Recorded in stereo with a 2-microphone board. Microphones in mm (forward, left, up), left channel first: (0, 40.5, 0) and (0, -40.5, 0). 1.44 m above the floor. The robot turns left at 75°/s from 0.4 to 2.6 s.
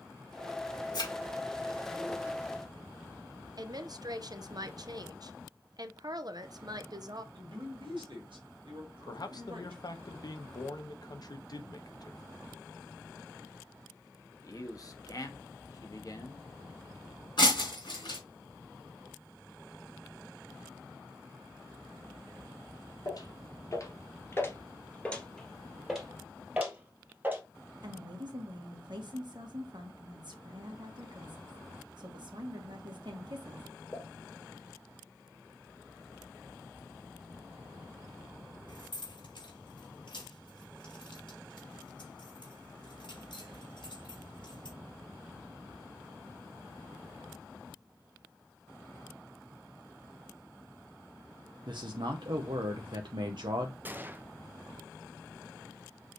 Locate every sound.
0.9 s a thud: 60° left (ahead or behind), 1.7 m
3.6 s a woman speaking: 55° right (ahead or behind), 0.6 m
7.3 s a man speaking: 80° right, 1.8 m
9.0 s a man speaking: 55° left (ahead or behind), 0.8 m
14.4 s a man speaking: 45° left (ahead or behind), 1.0 m
17.4 s breaking glass: 70° left (ahead or behind), 3 m
23.1 s footsteps: 50° left (ahead or behind), 2 m; by 27.4 s 30° right (ahead or behind), 2.5 m
27.8 s a woman speaking: 65° right (ahead or behind), 1.2 m
33.9 s a pop: 40° left (ahead or behind), 2.5 m
38.7 s keys jangling: 80° left, 3.5 m
51.7 s a man speaking: 70° right (ahead or behind), 0.6 m
53.9 s a gunshot: 25° right (ahead or behind), 0.5 m